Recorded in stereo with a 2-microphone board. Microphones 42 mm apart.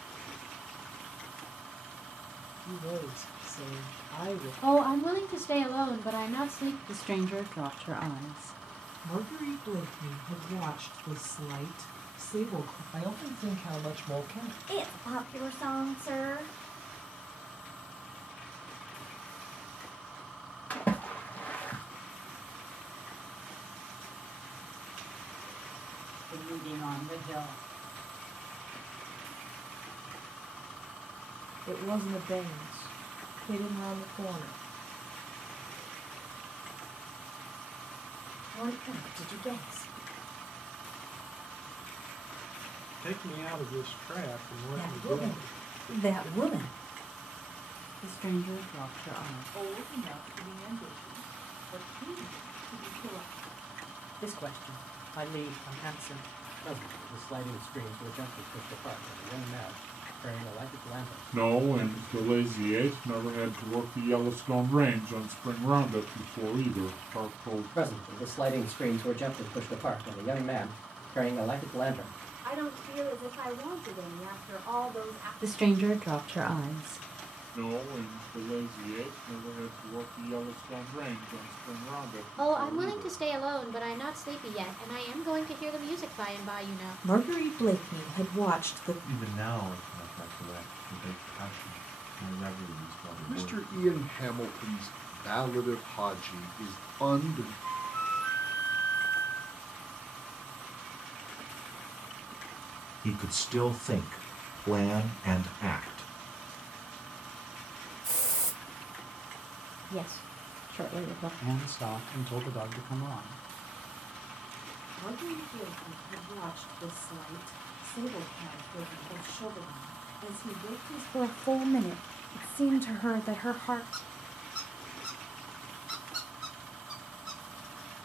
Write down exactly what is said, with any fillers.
He rose, saying, I will... Oh, I'm willing to stay alone, but I'm not sleeping. The stranger dropped her eyes. Marguerite Blakeney had watched the slight, sable... I often think how much more can... It's a popular song, sir. The meeting on the hill. It wasn't a Baines, hidden around the corner. On earth did you guess? Take me out of this trap and let me go. That woman. The stranger dropped her eyes. Old enough to be ambitious, but too to be killed. This question, by Lee from Hanson. Presently, the sliding screens were gently pushed apart by a young mouse carrying a lighted lantern. No, and the Lazy Eight never had to work the Yellowstone Range on spring roundup before either. Told. Presently, the sliding screens were gently pushed apart by a young man carrying a lighted lantern. I don't feel as if I wanted any after all those... The stranger dropped her eyes. No, and the Lazy Eight never had to work the Yellowstone Range on spring roundup. Oh, I'm willing to stay alone, but I'm not sleepy yet, and I am going to hear the music by and by, you know. Marguerite Blakeney had watched the... Even now, I cannot recollect the big passion my reveries while the Mister Ian Hamilton's Ballad of Hadji is und... He could still think, plan, and act. Yes, shortly the Anne stopped and told the dog to come along. Marguerite Blakeney had watched the slight, sable-clad figure of Chauvelin as he worked his... For a full minute, it seemed to her that her heart...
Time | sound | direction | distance
2.6 | a woman speaking | 75° left (ahead or behind) | 0.6 m
4.6 | a woman speaking | 70° left (ahead or behind) | 0.8 m
6.9 | a woman speaking | centre (ahead or behind) | 0.5 m
9.0 | a woman speaking | 10° left (ahead or behind) | 1.2 m
12.9 | a man speaking | 10° right (ahead or behind) | 0.9 m
14.7 | a woman speaking | 50° left (ahead or behind) | 1.2 m
20.7 | a splash | 40° left (ahead or behind) | 0.6 m
26.3 | a woman speaking | 15° right (ahead or behind) | 1.3 m
31.7 | a woman speaking | 35° right (ahead or behind) | 0.5 m
38.5 | a woman speaking | 15° left (ahead or behind) | 1.0 m
43.0 | a man speaking | 30° left (ahead or behind) | 0.8 m
44.8 | a woman speaking | 60° left (ahead or behind) | 1.1 m
48.0 | a woman speaking | 75° left (ahead or behind) | 0.6 m
49.5 | a woman speaking | 20° right (ahead or behind) | 1.1 m
54.2 | a man speaking | 70° left (ahead or behind) | 0.8 m
56.6 | a man speaking | 60° left (ahead or behind) | 1.4 m
61.3 | a man speaking | 75° right (ahead or behind) | 0.9 m
67.8 | a man speaking | 55° left (ahead or behind) | 0.9 m
72.4 | a woman speaking | 60° right (ahead or behind) | 1.1 m
75.4 | a woman speaking | 10° right (ahead or behind) | 0.7 m
77.5 | a man speaking | 20° right (ahead or behind) | 0.9 m
82.4 | a woman speaking | centre (ahead or behind) | 0.7 m
87.0 | a woman speaking | 80° left | 0.7 m
89.0 | a man speaking | 75° left (ahead or behind) | 1.5 m
93.3 | a man speaking | 25° left (ahead or behind) | 0.6 m
97.6 | a flute | 30° left (ahead or behind) | 0.9 m
103.0 | a man speaking | 10° left (ahead or behind) | 1.3 m
108.0 | a hiss | 10° left (ahead or behind) | 1.1 m
109.9 | a woman speaking | 45° right (ahead or behind) | 0.6 m
111.4 | a man speaking | 55° left (ahead or behind) | 0.7 m
115.0 | a woman speaking | 50° left (ahead or behind) | 1.1 m
121.1 | a woman speaking | 55° left (ahead or behind) | 0.6 m
123.9 | a squeak | 20° right (ahead or behind) | 0.9 m